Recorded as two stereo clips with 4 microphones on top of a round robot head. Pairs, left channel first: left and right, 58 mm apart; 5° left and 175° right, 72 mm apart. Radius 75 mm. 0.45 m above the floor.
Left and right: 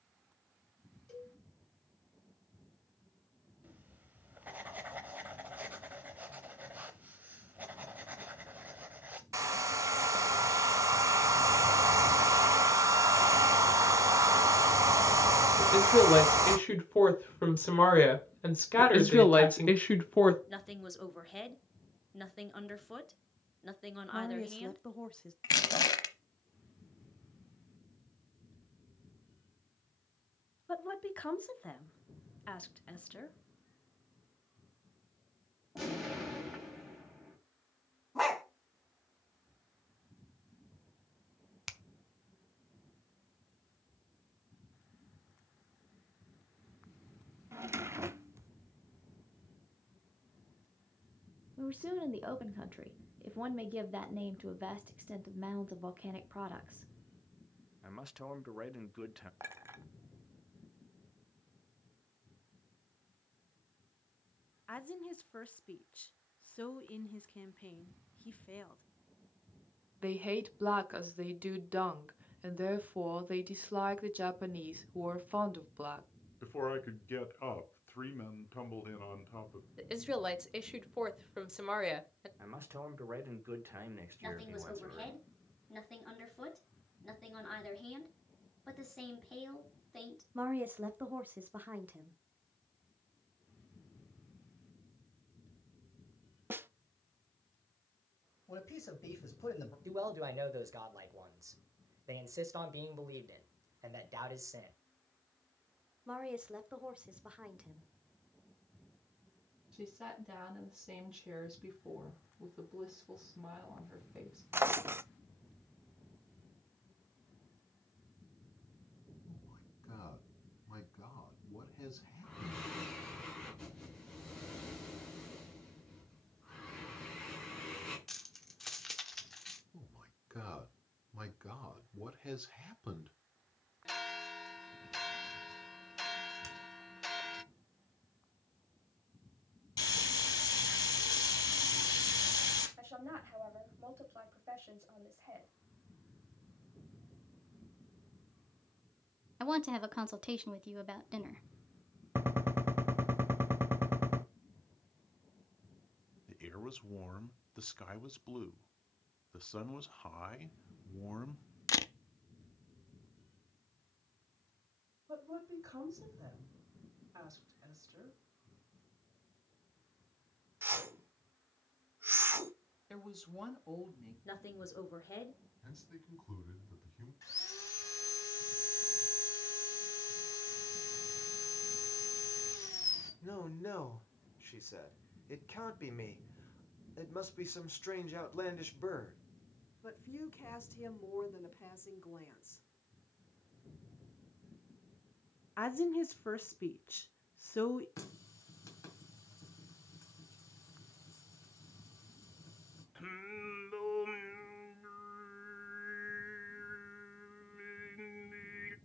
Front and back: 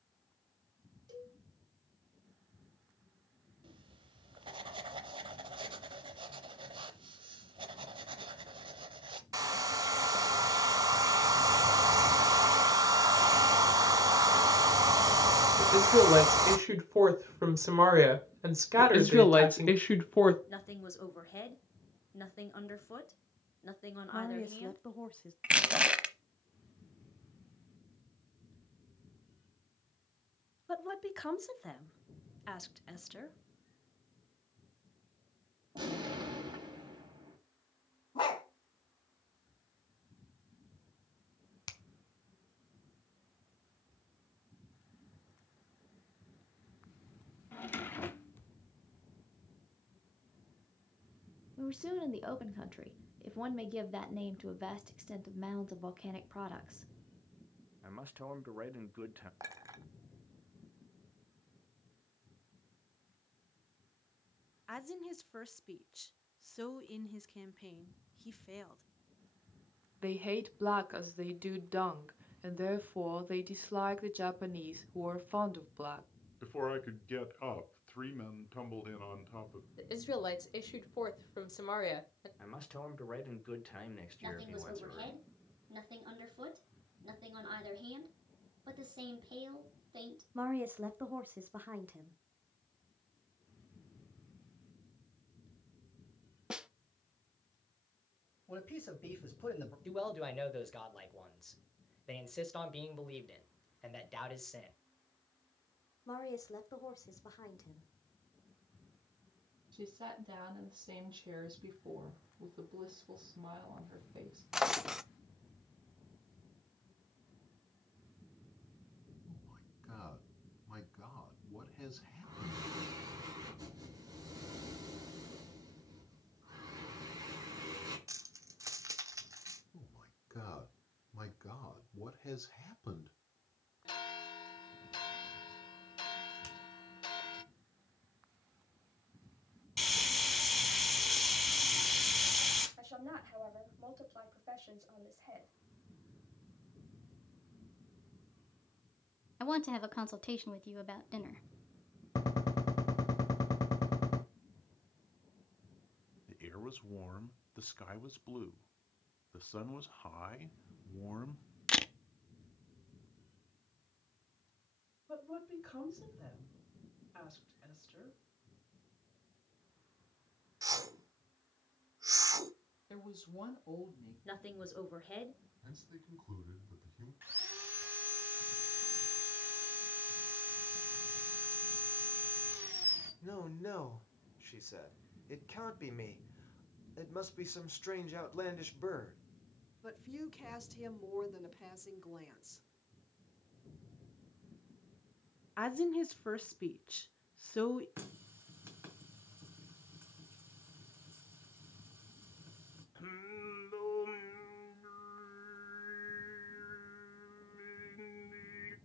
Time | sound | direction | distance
1.1 | a cowbell | 165° left | 3.5 m
3.6 | writing | 160° right | 0.5 m
9.3 | a hair dryer | 130° right | 0.7 m
15.6 | a woman speaking | 145° left | 2 m
18.8 | a woman speaking | 50° left | 1.2 m
20.5 | a woman speaking | straight ahead | 1.5 m
24.1 | a woman speaking | 45° left | 0.7 m
25.4 | crushing | 110° left | 0.8 m
30.7 | a woman speaking | 90° left | 1.1 m
35.8 | an explosion | 175° right | 3.5 m
38.1 | a dog barking | straight ahead | 1.4 m
41.7 | a finger snap | 5° right | 1.2 m
47.5 | a drawer | 55° right | 0.6 m
51.6 | a woman speaking | 115° right | 0.9 m
57.8 | a man speaking | 160° right | 0.8 m
59.4 | a clink | 135° right | 0.8 m
64.7 | a woman speaking | 90° left | 0.8 m
70.0 | a woman speaking | 130° right | 0.9 m
76.4 | a man speaking | 65° left | 1.7 m
79.8 | a woman speaking | 15° right | 1.4 m
82.4 | a man speaking | 70° right | 1.9 m
84.2 | a woman speaking | straight behind | 3.5 m
90.3 | a woman speaking | 130° right | 1.0 m
96.5 | a snare drum | 105° right | 0.6 m
98.5 | a man speaking | 65° left | 3 m
99.8 | a man speaking | 85° right | 1.6 m
106.1 | a woman speaking | 20° right | 1.4 m
109.7 | a woman speaking | 175° right | 3 m
114.5 | a drawer | 100° right | 0.5 m
119.3 | a man speaking | 80° left | 3.5 m
122.2 | breathing | 165° left | 2.5 m
128.1 | keys jangling | 175° left | 1.1 m
129.7 | a man speaking | 20° right | 1.3 m
133.8 | a bell | straight ahead | 0.7 m
136.4 | a finger snap | 115° right | 3 m
139.8 | frying | 90° left | 3.5 m
142.8 | a woman speaking | 135° right | 3.5 m
149.4 | a woman speaking | 45° right | 0.9 m
152.2 | a gunshot | 40° right | 0.8 m
156.3 | a man speaking | 35° left | 0.7 m
161.7 | a camera shutter | 85° left | 0.5 m
165.1 | a woman speaking | 95° right | 2.5 m
170.6 | a whoosh | 140° right | 0.5 m
172.9 | a woman speaking | 5° left | 2.5 m
174.2 | a woman speaking | 75° left | 1.4 m
175.6 | a man speaking | 175° left | 4 m
177.2 | sawing | 120° left | 2.5 m
183.2 | a man speaking | 55° left | 1.7 m
189.8 | a woman speaking | 95° left | 1.2 m
195.6 | a woman speaking | 65° left | 0.9 m
198.0 | a running tap | 125° left | 2 m
202.9 | singing | 5° right | 0.9 m